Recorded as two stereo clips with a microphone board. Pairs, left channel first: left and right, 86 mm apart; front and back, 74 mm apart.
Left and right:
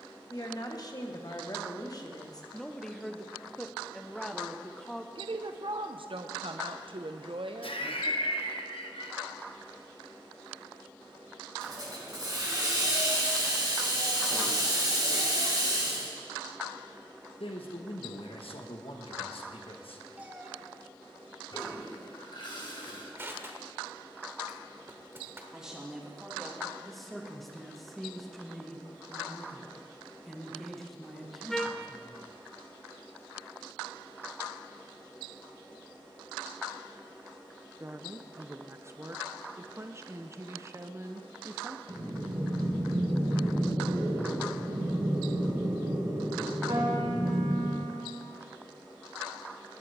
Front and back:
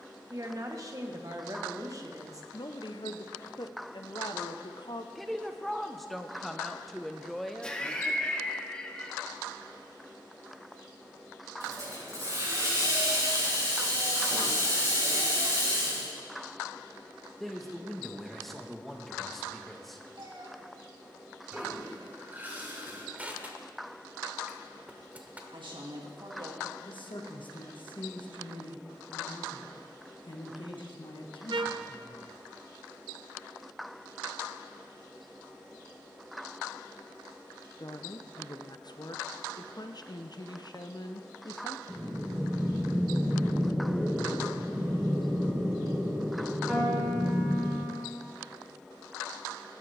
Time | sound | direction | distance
0.3 | a woman speaking | 135° left | 1.3 m
2.5 | a woman speaking | 5° left | 0.9 m
5.2 | a woman speaking | 85° right | 0.6 m
7.6 | laughter | 80° left | 1.3 m
11.6 | a hiss | 135° right | 5.5 m
17.4 | a man speaking | 90° left | 1.4 m
20.2 | a cat meowing | 165° right | 2.5 m
21.5 | a toilet flushing | 115° left | 3 m
23.1 | crushing | 130° right | 1.2 m
25.5 | a woman speaking | 175° right | 2.5 m
26.8 | a man speaking | straight ahead | 1.6 m
31.5 | a trumpet | 175° left | 0.6 m
37.8 | a woman speaking | 30° right | 0.7 m
41.9 | breathing | 85° right | 4.5 m
46.7 | a piano | 100° right | 5.5 m